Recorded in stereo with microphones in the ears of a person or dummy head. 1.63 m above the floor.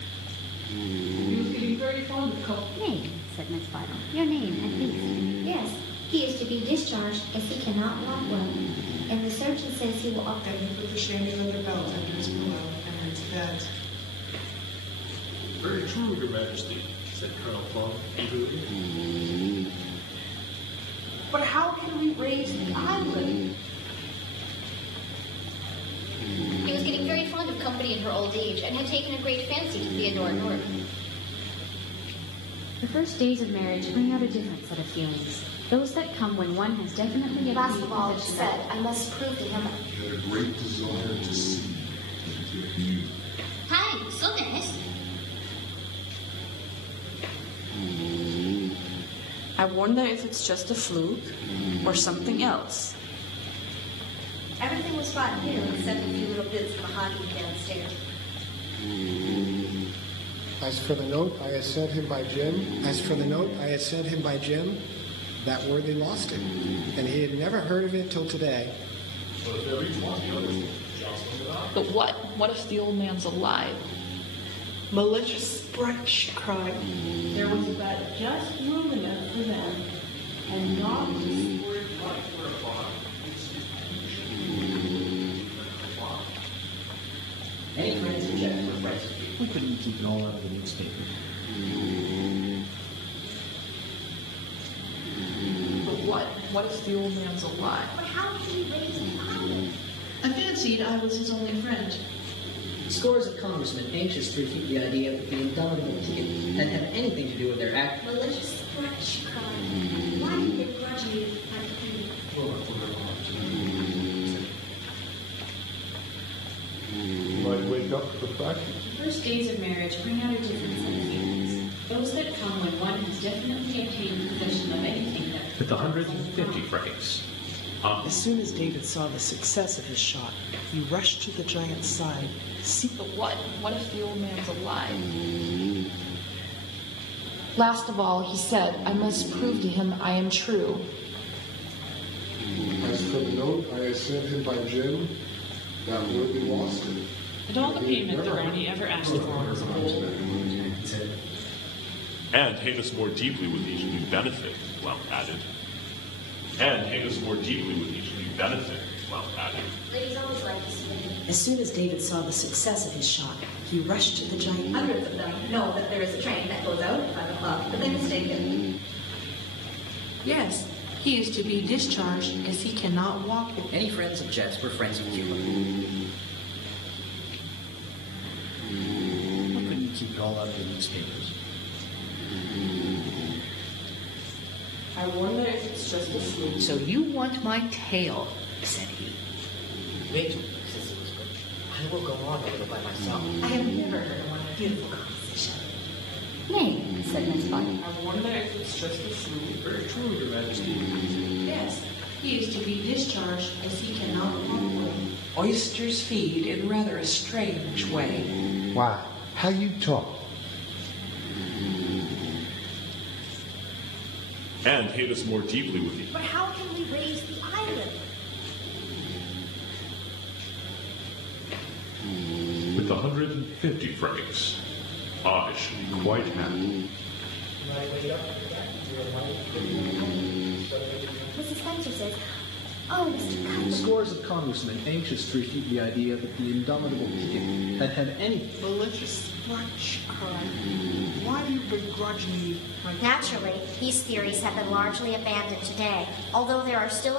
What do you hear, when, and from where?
1.3 s a woman speaking: 25° right (ahead or behind), 1.7 m
2.8 s a woman speaking: centre (ahead or behind), 0.5 m
5.4 s a woman speaking: 35° right (ahead or behind), 1.6 m
10.4 s a woman speaking: 75° left (ahead or behind), 4.5 m
15.6 s a man speaking: 80° left, 2.0 m
21.3 s a woman speaking: 25° right (ahead or behind), 1.4 m
26.7 s a woman speaking: 25° left (ahead or behind), 1.6 m
32.8 s a woman speaking: 75° left (ahead or behind), 0.5 m
37.5 s a woman speaking: 10° right (ahead or behind), 2 m
39.9 s a man speaking: 65° left (ahead or behind), 3.5 m
43.7 s a woman speaking: 50° right (ahead or behind), 1.5 m
49.6 s a woman speaking: 80° left, 0.6 m
54.6 s a woman speaking: centre (ahead or behind), 2.5 m
60.6 s a man speaking: 20° right (ahead or behind), 0.7 m
62.8 s a man speaking: 50° right (ahead or behind), 0.6 m
69.4 s a man speaking: 75° left (ahead or behind), 3 m
71.8 s a woman speaking: 40° left (ahead or behind), 0.8 m
74.9 s a woman speaking: 10° left (ahead or behind), 1.4 m
77.3 s a woman speaking: 30° right (ahead or behind), 1.1 m
81.6 s a man speaking: 20° left (ahead or behind), 4 m
87.8 s a man speaking: 30° right (ahead or behind), 1.2 m
89.4 s a man speaking: 80° right, 0.5 m
95.9 s a woman speaking: 75° left (ahead or behind), 1.6 m
98.0 s a woman speaking: 80° right, 0.9 m
100.2 s a woman speaking: 70° left (ahead or behind), 2.5 m
102.9 s a man speaking: 35° left (ahead or behind), 1.7 m
108.0 s a woman speaking: 55° left (ahead or behind), 2.5 m
112.3 s a man speaking: 40° left (ahead or behind), 3 m
117.3 s a man speaking: centre (ahead or behind), 0.6 m
118.8 s a woman speaking: 35° left (ahead or behind), 3.5 m
125.6 s a man speaking: 70° left (ahead or behind), 0.7 m
128.1 s a woman speaking: 45° left (ahead or behind), 0.6 m
133.0 s a woman speaking: 5° right (ahead or behind), 1.1 m
137.6 s a woman speaking: 25° right (ahead or behind), 0.8 m
142.8 s a man speaking: 20° right (ahead or behind), 1.6 m
147.5 s a woman speaking: 40° left (ahead or behind), 1.2 m
149.0 s a man speaking: 75° left (ahead or behind), 4.5 m
152.3 s a man speaking: 45° left (ahead or behind), 0.8 m
156.6 s a man speaking: 10° left (ahead or behind), 2.5 m
159.9 s a woman speaking: 75° left (ahead or behind), 4.5 m
161.3 s a woman speaking: 60° left (ahead or behind), 1.4 m
164.7 s a woman speaking: 10° right (ahead or behind), 4 m
170.2 s a woman speaking: 65° left (ahead or behind), 1.1 m
173.7 s a man speaking: 60° right (ahead or behind), 0.8 m
179.5 s a man speaking: 60° left (ahead or behind), 0.8 m
185.0 s a woman speaking: 45° left (ahead or behind), 3 m
186.6 s a woman speaking: 10° left (ahead or behind), 0.8 m
190.1 s a man speaking: 25° left (ahead or behind), 1.7 m
193.4 s a woman speaking: 80° left, 3.5 m
196.5 s a woman speaking: 20° right (ahead or behind), 1.3 m
197.8 s a woman speaking: 10° left (ahead or behind), 3.5 m
199.6 s a man speaking: 70° left (ahead or behind), 2.0 m
201.4 s a woman speaking: 80° left, 3 m
205.4 s a woman speaking: 5° left (ahead or behind), 1.9 m
208.8 s a man speaking: 20° left (ahead or behind), 0.6 m
214.7 s a man speaking: 40° right (ahead or behind), 0.7 m
216.1 s a woman speaking: 35° right (ahead or behind), 0.8 m
222.8 s a man speaking: 65° left (ahead or behind), 0.8 m
227.6 s a man speaking: 80° left, 3 m
231.4 s a woman speaking: 15° right (ahead or behind), 1.1 m
233.7 s a man speaking: 55° left (ahead or behind), 0.7 m
238.6 s a woman speaking: 50° left (ahead or behind), 1.0 m
243.0 s a woman speaking: 45° left (ahead or behind), 1.0 m